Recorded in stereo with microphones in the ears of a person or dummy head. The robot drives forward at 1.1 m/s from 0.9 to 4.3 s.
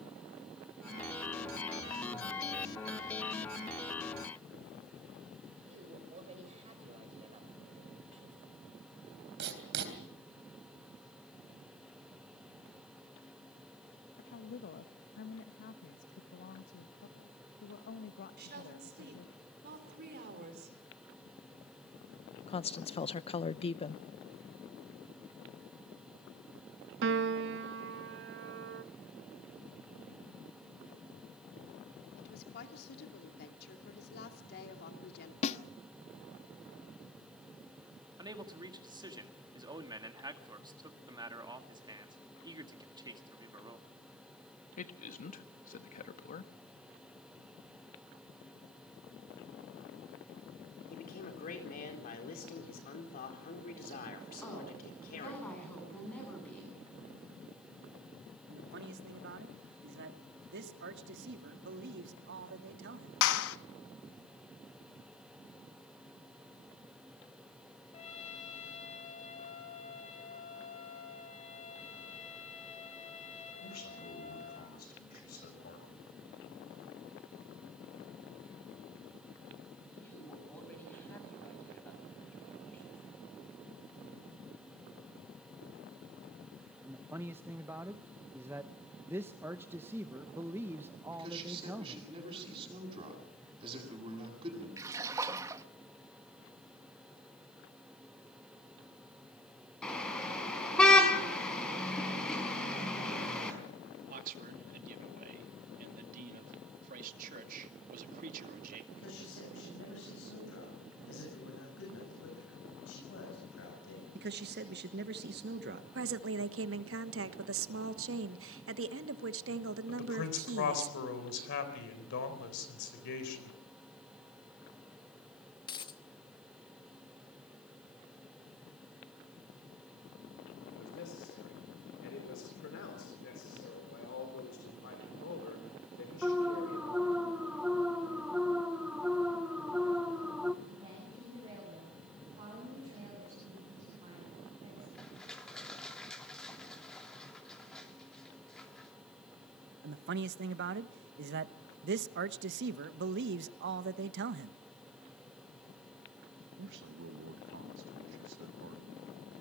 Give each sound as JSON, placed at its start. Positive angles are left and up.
{"t": 5.5, "sound": "a woman speaking", "side_deg": -35, "distance_m": 5.0}
{"t": 9.4, "sound": "writing", "side_deg": -65, "distance_m": 3.5}
{"t": 14.2, "sound": "a woman speaking", "side_deg": 55, "distance_m": 1.0}
{"t": 18.4, "sound": "a woman speaking", "side_deg": -50, "distance_m": 4.0}
{"t": 22.5, "sound": "a woman speaking", "side_deg": 30, "distance_m": 0.6}
{"t": 27.0, "sound": "a piano", "side_deg": -70, "distance_m": 0.9}
{"t": 32.2, "sound": "a woman speaking", "side_deg": 55, "distance_m": 2.5}
{"t": 35.4, "sound": "a snare drum", "side_deg": 40, "distance_m": 1.1}
{"t": 38.2, "sound": "a man speaking", "side_deg": -20, "distance_m": 1.6}
{"t": 44.8, "sound": "a man speaking", "side_deg": 45, "distance_m": 1.3}
{"t": 50.9, "sound": "a man speaking", "side_deg": 50, "distance_m": 4.0}
{"t": 54.4, "sound": "a woman speaking", "side_deg": 10, "distance_m": 8.0}
{"t": 58.5, "sound": "a man speaking", "side_deg": -65, "distance_m": 1.7}
{"t": 63.2, "sound": "a clap", "side_deg": 85, "distance_m": 1.1}
{"t": 67.9, "sound": "a trumpet", "side_deg": 40, "distance_m": 2.5}
{"t": 73.6, "sound": "a man speaking", "side_deg": 55, "distance_m": 6.5}
{"t": 79.9, "sound": "a woman speaking", "side_deg": 15, "distance_m": 7.0}
{"t": 86.8, "sound": "a man speaking", "side_deg": -10, "distance_m": 0.6}
{"t": 91.1, "sound": "a man speaking", "side_deg": -30, "distance_m": 8.5}
{"t": 94.8, "sound": "a splash", "side_deg": -15, "distance_m": 0.9}
{"t": 99.8, "sound": "a car horn", "side_deg": 5, "distance_m": 4.5}
{"t": 104.1, "sound": "a man speaking", "side_deg": -45, "distance_m": 2.5}
{"t": 108.9, "sound": "a man speaking", "side_deg": 85, "distance_m": 7.5}
{"t": 114.2, "sound": "a man speaking", "side_deg": -50, "distance_m": 1.3}
{"t": 115.9, "sound": "a woman speaking", "side_deg": -65, "distance_m": 1.3}
{"t": 119.9, "sound": "a man speaking", "side_deg": 70, "distance_m": 4.0}
{"t": 125.7, "sound": "a dropped coin", "side_deg": 30, "distance_m": 0.7}
{"t": 130.7, "sound": "a man speaking", "side_deg": 70, "distance_m": 3.5}
{"t": 136.2, "sound": "an alarm", "side_deg": -5, "distance_m": 1.1}
{"t": 140.6, "sound": "a woman speaking", "side_deg": -30, "distance_m": 9.5}
{"t": 144.9, "sound": "crushing", "side_deg": 5, "distance_m": 3.0}
{"t": 149.8, "sound": "a man speaking", "side_deg": -60, "distance_m": 0.7}
{"t": 156.6, "sound": "a man speaking", "side_deg": -70, "distance_m": 0.9}